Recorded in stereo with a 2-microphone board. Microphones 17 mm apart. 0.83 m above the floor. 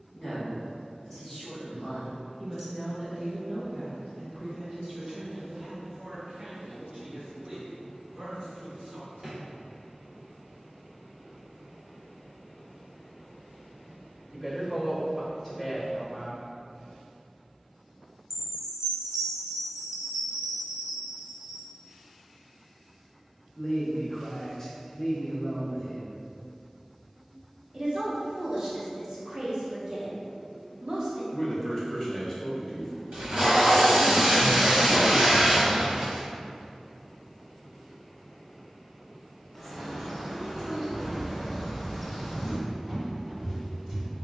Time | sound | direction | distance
0.1 | a woman speaking | 10° left (ahead or behind) | 0.8 m
2.4 | a woman speaking | 20° right (ahead or behind) | 0.6 m
5.8 | a man speaking | 60° right (ahead or behind) | 0.9 m
9.2 | a drawer | 25° right (ahead or behind) | 1.2 m
14.3 | a woman speaking | 15° right (ahead or behind) | 1.8 m
18.3 | a chime | 35° right (ahead or behind) | 0.5 m
23.6 | a man speaking | 15° left (ahead or behind) | 0.7 m
27.7 | a woman speaking | 40° right (ahead or behind) | 0.7 m
31.3 | a man speaking | 25° left (ahead or behind) | 0.6 m
33.1 | tape being pulled | 45° right (ahead or behind) | 0.8 m
39.5 | a bird | 10° left (ahead or behind) | 0.8 m
42.4 | a cupboard door | centre (ahead or behind) | 1.9 m